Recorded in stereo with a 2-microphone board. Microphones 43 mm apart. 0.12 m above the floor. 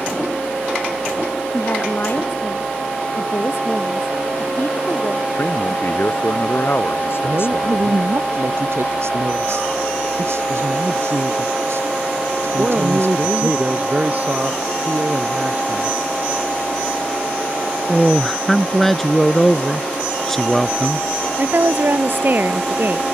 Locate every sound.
1.5 s a woman speaking: 50° left (ahead or behind); by 5.3 s 65° left (ahead or behind)
5.4 s a man speaking: 60° left (ahead or behind)
7.2 s a woman speaking: 75° right (ahead or behind)
12.6 s a man speaking: 35° right (ahead or behind)
17.9 s a man speaking: 5° left (ahead or behind)
21.4 s a woman speaking: 55° right (ahead or behind)